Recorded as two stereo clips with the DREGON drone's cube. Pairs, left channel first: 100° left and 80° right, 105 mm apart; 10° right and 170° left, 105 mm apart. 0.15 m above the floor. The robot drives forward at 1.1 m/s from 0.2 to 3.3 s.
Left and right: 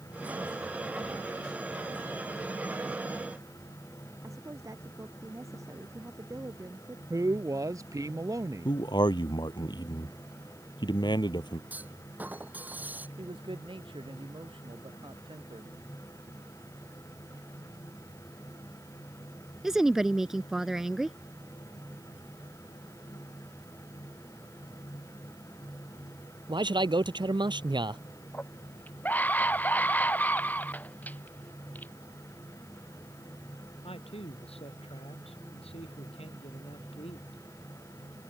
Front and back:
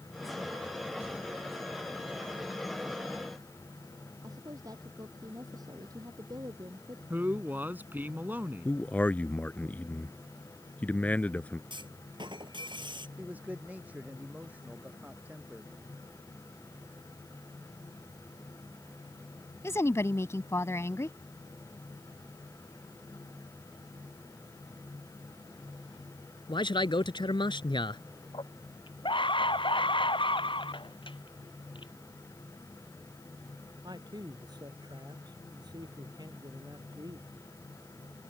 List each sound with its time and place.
4.2 s a woman speaking: 140° right
7.1 s a man speaking: 125° right
8.7 s a man speaking: 65° left
11.7 s a clunk: 155° right
13.2 s a man speaking: 115° right
19.6 s a woman speaking: straight ahead
26.5 s a man speaking: 45° right
28.3 s a scream: 25° left
33.8 s a man speaking: 120° left